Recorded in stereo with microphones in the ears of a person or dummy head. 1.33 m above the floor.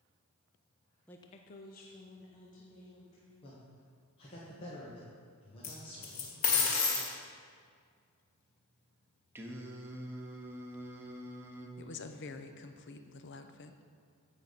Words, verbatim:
Like echoes from an antenatal dream. Well, I got the better of it and went on searching. It was a very complete little outfit.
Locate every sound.
1.1 s a woman speaking: 5° left (ahead or behind), 0.5 m; by 3.3 s 40° left (ahead or behind), 2.5 m
3.4 s a man speaking: 30° left (ahead or behind), 1.5 m
5.6 s a dropped coin: 45° left (ahead or behind), 1.9 m
9.3 s singing: 15° right (ahead or behind), 1.1 m
11.8 s a woman speaking: 55° left (ahead or behind), 0.7 m